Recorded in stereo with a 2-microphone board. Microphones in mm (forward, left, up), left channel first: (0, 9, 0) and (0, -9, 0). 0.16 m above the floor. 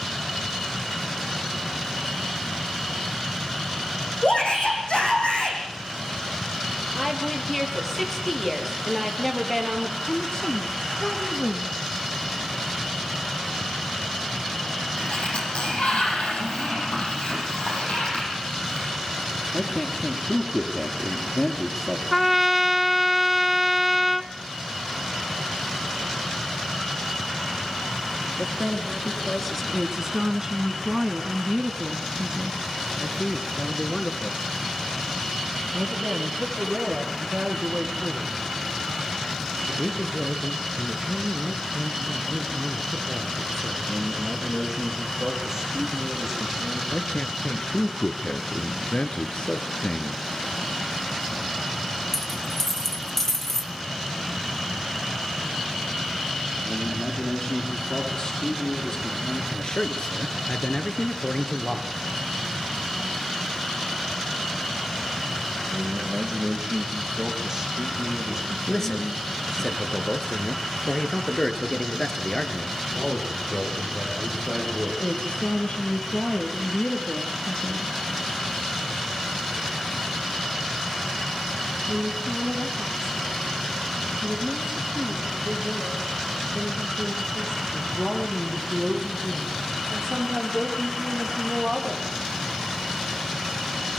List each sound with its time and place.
4.2 s a shout: 65° left (ahead or behind), 7 m
7.0 s a woman speaking: 10° left (ahead or behind), 4 m
10.1 s a woman speaking: 40° left (ahead or behind), 1.4 m
15.0 s a sliding door: 75° left (ahead or behind), 7.5 m
19.5 s a man speaking: 25° left (ahead or behind), 2.5 m
22.1 s a trumpet: 10° right (ahead or behind), 0.6 m
28.4 s a woman speaking: 10° left (ahead or behind), 2.5 m
29.7 s a woman speaking: 25° right (ahead or behind), 1.1 m
33.0 s a man speaking: 20° left (ahead or behind), 1.7 m
35.7 s a man speaking: 50° right (ahead or behind), 4 m
39.7 s a man speaking: 30° left (ahead or behind), 4.5 m
43.9 s a man speaking: 5° right (ahead or behind), 8.5 m
46.9 s a man speaking: 60° left (ahead or behind), 2 m
52.1 s a dropped coin: 15° left (ahead or behind), 1.3 m
56.6 s a man speaking: 50° left (ahead or behind), 6.5 m
59.5 s a man speaking: 45° left (ahead or behind), 2 m
65.7 s a man speaking: 15° right (ahead or behind), 7 m
68.7 s a man speaking: 25° left (ahead or behind), 3 m
73.0 s a man speaking: 40° left (ahead or behind), 8.5 m
75.0 s a woman speaking: 70° left (ahead or behind), 3.5 m
81.9 s a woman speaking: 20° right (ahead or behind), 6 m
87.7 s a woman speaking: 5° left (ahead or behind), 6.5 m